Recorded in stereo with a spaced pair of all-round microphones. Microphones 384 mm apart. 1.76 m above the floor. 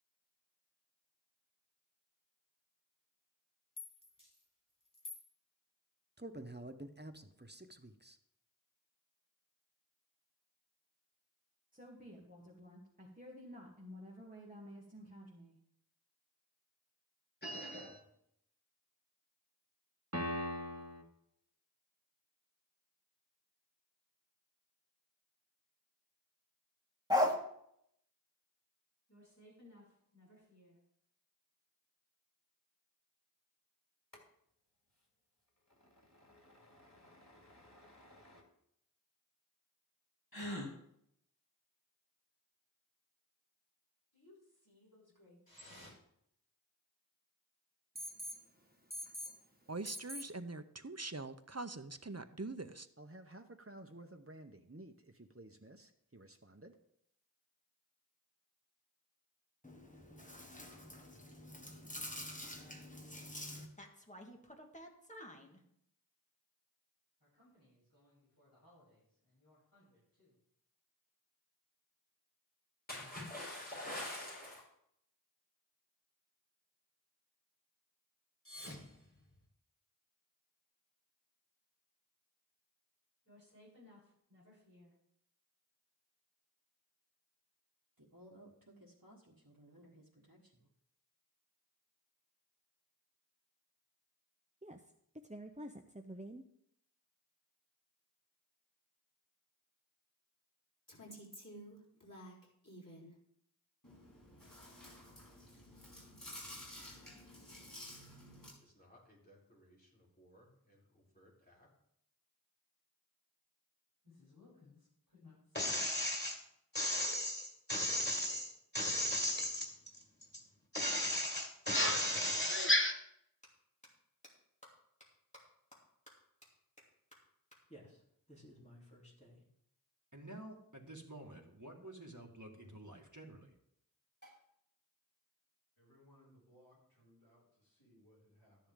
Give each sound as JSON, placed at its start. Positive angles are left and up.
{"t": 3.8, "sound": "a rattle", "side_deg": 35, "distance_m": 3.0}
{"t": 6.2, "sound": "a man speaking", "side_deg": -30, "distance_m": 0.8}
{"t": 11.7, "sound": "a woman speaking", "side_deg": -25, "distance_m": 1.8}
{"t": 17.4, "sound": "a bell", "side_deg": 25, "distance_m": 7.5}
{"t": 20.1, "sound": "a piano", "side_deg": -45, "distance_m": 1.7}
{"t": 27.1, "sound": "a dog barking", "side_deg": -10, "distance_m": 1.2}
{"t": 29.1, "sound": "a woman speaking", "side_deg": 50, "distance_m": 6.0}
{"t": 34.1, "sound": "boiling", "side_deg": 50, "distance_m": 2.5}
{"t": 40.3, "sound": "a gasp", "side_deg": 80, "distance_m": 2.5}
{"t": 44.1, "sound": "a woman speaking", "side_deg": 75, "distance_m": 5.0}
{"t": 45.5, "sound": "dripping", "side_deg": 70, "distance_m": 6.0}
{"t": 48.0, "sound": "an alarm", "side_deg": -25, "distance_m": 1.2}
{"t": 49.7, "sound": "a woman speaking", "side_deg": -45, "distance_m": 0.6}
{"t": 53.0, "sound": "a man speaking", "side_deg": -40, "distance_m": 0.7}
{"t": 59.6, "sound": "chewing", "side_deg": 20, "distance_m": 1.3}
{"t": 63.8, "sound": "a woman speaking", "side_deg": 20, "distance_m": 1.7}
{"t": 67.2, "sound": "a man speaking", "side_deg": 70, "distance_m": 7.5}
{"t": 72.9, "sound": "a splash", "side_deg": 25, "distance_m": 7.0}
{"t": 78.5, "sound": "a thud", "side_deg": 35, "distance_m": 2.5}
{"t": 83.2, "sound": "a woman speaking", "side_deg": 45, "distance_m": 8.5}
{"t": 88.0, "sound": "a woman speaking", "side_deg": -65, "distance_m": 1.6}
{"t": 94.6, "sound": "a woman speaking", "side_deg": -20, "distance_m": 0.6}
{"t": 100.9, "sound": "a woman speaking", "side_deg": 60, "distance_m": 4.0}
{"t": 103.8, "sound": "chewing", "side_deg": 70, "distance_m": 4.5}
{"t": 108.6, "sound": "a man speaking", "side_deg": 25, "distance_m": 4.0}
{"t": 114.0, "sound": "a woman speaking", "side_deg": 60, "distance_m": 7.5}
{"t": 115.5, "sound": "breaking glass", "side_deg": 30, "distance_m": 2.5}
{"t": 121.8, "sound": "a drill", "side_deg": 35, "distance_m": 1.0}
{"t": 123.4, "sound": "a clap", "side_deg": 20, "distance_m": 3.0}
{"t": 127.7, "sound": "a man speaking", "side_deg": 20, "distance_m": 3.0}
{"t": 130.1, "sound": "a man speaking", "side_deg": -55, "distance_m": 1.9}
{"t": 134.2, "sound": "dishes clattering", "side_deg": 30, "distance_m": 7.5}
{"t": 135.8, "sound": "a man speaking", "side_deg": 85, "distance_m": 6.0}